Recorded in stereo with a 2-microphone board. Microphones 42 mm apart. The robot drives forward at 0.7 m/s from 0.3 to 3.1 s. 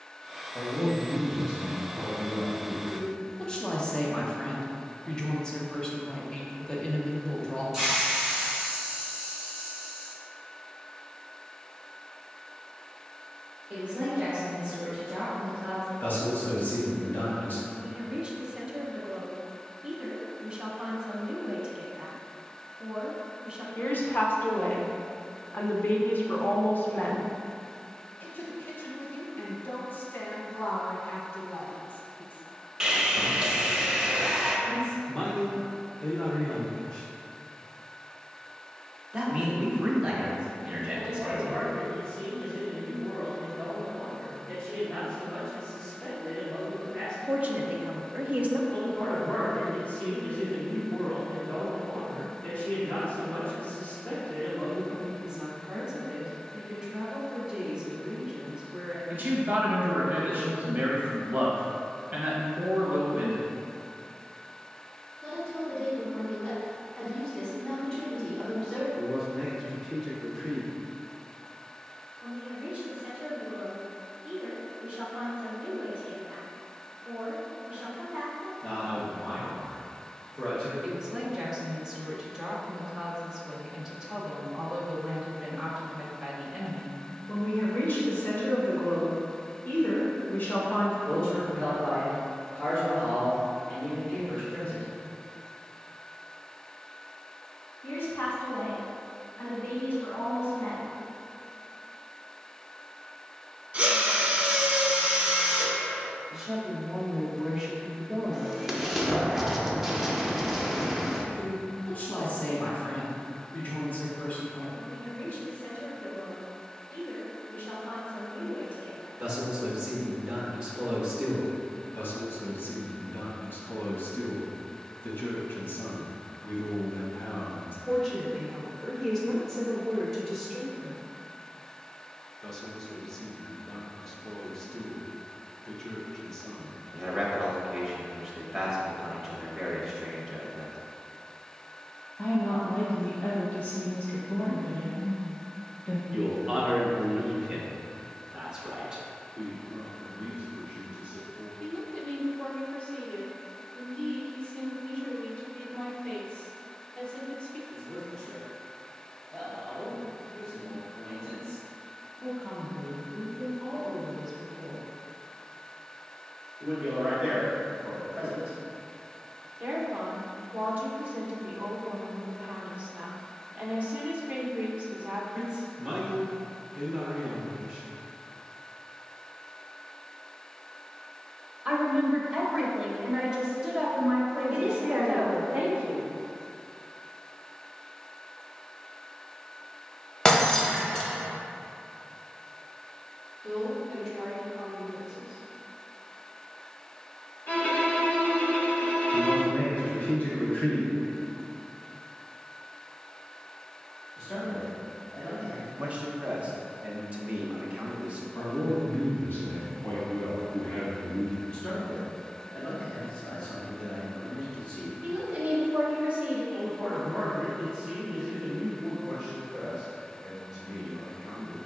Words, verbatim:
Uh, what do you personally call interacting with food? What shall I say, my friend? Rejoined Sir Percy brightly, with an inimitable drawl. It was like Jackson considered what to drop from the clouds Uh, so, next. so to see them through diamonds. We can reach the center of the globe. Either we shall find some new way to get back, or we shall. Years passed away, and the babies were almost men. Into the kitchen with you, and don't stand flour after legs, he said. Please, Michael, elaborate. That means we bring leggings, interjected Quite Spartan. hard, it seems, in a new world. No wonder that she had not so much as suspected of what we were asking. Fortunately, however, he is no. Pulled apart harder, it seemed, as in a new world. No wonder that she had not so much as suspected of what we were. Some parts of it, you can travel for days in regions where. But you'd got it under her head that she was married from love, and that poor little Bindi. What I told the day before he left, I'd use this as an opportunity of observing. It was next strategic retreat. When we have reached the center of the globe, either we shall find some new way to get back, or we shall come back home. Uh, I wouldn't mind, Honor. For I took. It was like Jackson had Stuart to drop from the clouds this way and to tell them, although the land had been occupied by the enemy. When we have reached the center of the globe, either we shall find. Boats were propelled by it, cars were hauled, and even papers printed. Years passed away, and the babies were almost men. The shepherd wondered where she could be going. What shall I say, my friend? Rejoined Sir Percy brightly. When we have reached the center of the globe, either we shall find some new way to get back. Thus also to see them through diamonds follow still. Thus also to see them through diamonds follow still. The church and sun, with all their power and. Fortunately, however, he has not said a word to disturb her. Thus also to see them through diamonds follow still. The church and sun. They had a rapid altercation in which they fastened upon each other very strange epithets. I am not likely ever to see Mister Thornton again. You'll honor and believe him. That's right. The rather brief retreat is set forth. He looked at me before he proceeded. Indeed, he seemed leisurely to read my face, as if it's speaking. Miss Worcestershire. Hello. Here's an old acquaintance. Oh, come, Hugh. We've been all over this before. It would be all right there, for the present. Thereupon, Walter presented the old woman with a pound of snuff, and as soon as Grey Breeks was out. It's Michael elaborate. I remembered everything, and I just stood up in my place. It is very good, thank you. Dull and trying commonplaces. It was next strategic retreat. To start with, I liked him. Much depressed, and to me unaccountably so. Our Lord knew this man quite well, who had no root. To start with, I'd like to emphasize something that I am permitted to see. He looked at me before he proceeded. Pulled apart harder, it seemed, as in a new world. Much depressed, and to me unaccountably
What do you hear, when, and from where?
0.6 s a man speaking: 5° left (ahead or behind), 0.8 m; by 2.8 s centre (ahead or behind), 2 m
2.9 s a woman speaking: 25° left (ahead or behind), 0.6 m; by 7.6 s 20° left (ahead or behind), 0.7 m
7.7 s a hiss: centre (ahead or behind), 1.8 m
13.7 s a woman speaking: 40° right (ahead or behind), 1.1 m
16.0 s a man speaking: 55° left (ahead or behind), 1.4 m
17.7 s a woman speaking: 20° right (ahead or behind), 0.6 m
23.8 s a woman speaking: 50° left (ahead or behind), 0.6 m
28.2 s a woman speaking: 55° left (ahead or behind), 0.7 m
32.8 s sawing: 20° right (ahead or behind), 0.7 m
34.7 s a man speaking: 20° left (ahead or behind), 0.6 m
39.1 s a man speaking: 25° right (ahead or behind), 0.8 m
41.0 s a man speaking: 15° left (ahead or behind), 1.4 m
47.3 s a woman speaking: 40° right (ahead or behind), 0.5 m
48.7 s a man speaking: 35° left (ahead or behind), 1.9 m
55.1 s a woman speaking: 20° right (ahead or behind), 0.9 m
59.1 s a man speaking: 45° right (ahead or behind), 0.9 m
65.2 s a woman speaking: 20° left (ahead or behind), 0.9 m
69.0 s a man speaking: centre (ahead or behind), 1.3 m
72.2 s a woman speaking: 35° right (ahead or behind), 1.4 m
78.6 s a man speaking: 15° left (ahead or behind), 0.9 m
80.8 s a woman speaking: 15° right (ahead or behind), 1.6 m
87.3 s a woman speaking: 55° left (ahead or behind), 1.0 m
91.0 s a man speaking: 35° left (ahead or behind), 1.2 m
97.8 s a woman speaking: 80° left, 1.2 m
103.7 s a drill: 35° right (ahead or behind), 0.7 m
106.3 s a woman speaking: 15° right (ahead or behind), 1.1 m
108.3 s an explosion: 10° right (ahead or behind), 0.5 m
111.3 s a woman speaking: 45° left (ahead or behind), 1.4 m
114.8 s a woman speaking: 55° left (ahead or behind), 1.2 m
119.2 s a man speaking: 30° right (ahead or behind), 1.0 m
121.9 s a man speaking: 60° left (ahead or behind), 0.8 m
127.9 s a woman speaking: 5° left (ahead or behind), 1.2 m
132.4 s a man speaking: 10° left (ahead or behind), 0.7 m
136.9 s a man speaking: 5° right (ahead or behind), 0.6 m
142.2 s a woman speaking: 55° left (ahead or behind), 0.8 m
146.1 s a man speaking: 20° right (ahead or behind), 0.7 m
149.4 s a man speaking: 30° right (ahead or behind), 0.8 m
151.6 s a woman speaking: 25° left (ahead or behind), 0.6 m
157.7 s a man speaking: 15° left (ahead or behind), 1.1 m
162.2 s a woman speaking: centre (ahead or behind), 0.6 m
166.6 s a man speaking: 30° right (ahead or behind), 1.2 m
169.6 s a woman speaking: 45° right (ahead or behind), 0.7 m
175.3 s a man speaking: 25° right (ahead or behind), 1.4 m
181.7 s a woman speaking: 20° right (ahead or behind), 1.2 m
184.5 s a woman speaking: 45° right (ahead or behind), 0.9 m
190.2 s breaking glass: 15° left (ahead or behind), 0.6 m
193.4 s a woman speaking: 5° right (ahead or behind), 1.7 m
197.5 s a violin: 55° left (ahead or behind), 0.9 m
199.1 s a man speaking: 35° left (ahead or behind), 0.5 m
204.2 s a man speaking: 20° left (ahead or behind), 1.3 m
205.8 s a man speaking: 35° right (ahead or behind), 0.6 m
208.3 s a man speaking: 70° left (ahead or behind), 1.7 m
211.5 s a man speaking: 15° left (ahead or behind), 2.0 m
215.0 s a woman speaking: 30° right (ahead or behind), 0.6 m
216.5 s a man speaking: 5° left (ahead or behind), 0.9 m
219.0 s a man speaking: 5° right (ahead or behind), 1.7 m